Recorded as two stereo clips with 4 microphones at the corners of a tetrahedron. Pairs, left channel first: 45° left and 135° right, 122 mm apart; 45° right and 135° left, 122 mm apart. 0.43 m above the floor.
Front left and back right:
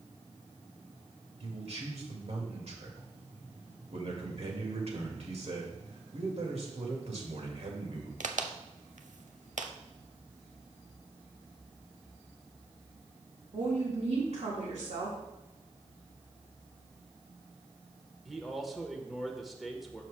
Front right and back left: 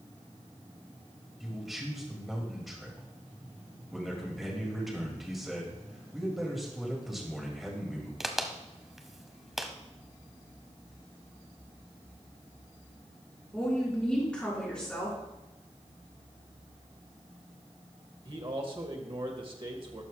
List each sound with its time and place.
1.4 s a man speaking: 135° right, 1.8 m
8.2 s a crack: 135° right, 0.6 m
13.5 s a woman speaking: 125° right, 4 m
18.2 s a man speaking: 135° left, 1.2 m